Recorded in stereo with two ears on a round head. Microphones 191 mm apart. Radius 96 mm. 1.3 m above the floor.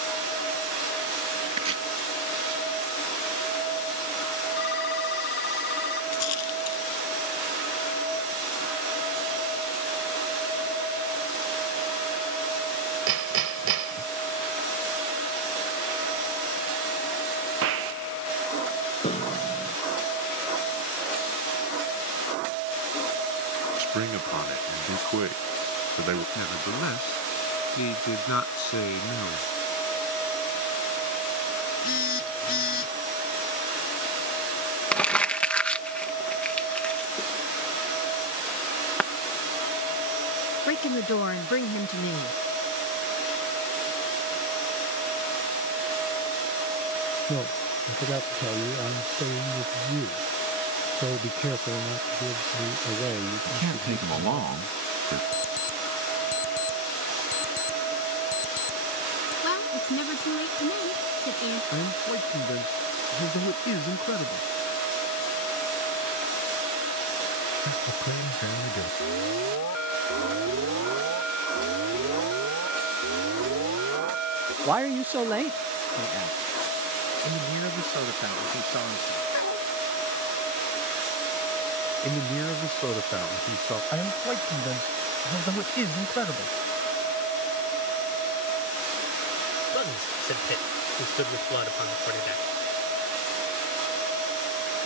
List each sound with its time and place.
1.5 s chopping: 30° right (ahead or behind)
4.6 s a phone ringing: 50° left (ahead or behind)
6.1 s a rattle: 85° left
13.1 s hammering: 80° right
17.6 s a gunshot: 65° right (ahead or behind)
19.0 s a piano: 30° left (ahead or behind)
23.8 s a man speaking: 75° right (ahead or behind)
26.4 s a man speaking: 85° left
31.8 s a phone buzzing: 45° left (ahead or behind)
34.9 s crumpling: 5° left (ahead or behind)
40.7 s a woman speaking: 60° left (ahead or behind)
47.3 s a man speaking: 5° right (ahead or behind)
53.5 s a man speaking: 80° right
55.3 s an alarm clock: 65° left (ahead or behind)
59.4 s a woman speaking: 60° left (ahead or behind)
61.7 s a man speaking: 65° left (ahead or behind)
67.7 s a man speaking: 85° left
69.0 s an alarm: 85° right
74.7 s a man speaking: 10° right (ahead or behind)
77.2 s a man speaking: 80° right
79.3 s a dog barking: 75° left (ahead or behind)
82.0 s a man speaking: 5° left (ahead or behind)
83.9 s a man speaking: 10° left (ahead or behind)
89.7 s a man speaking: 50° left (ahead or behind)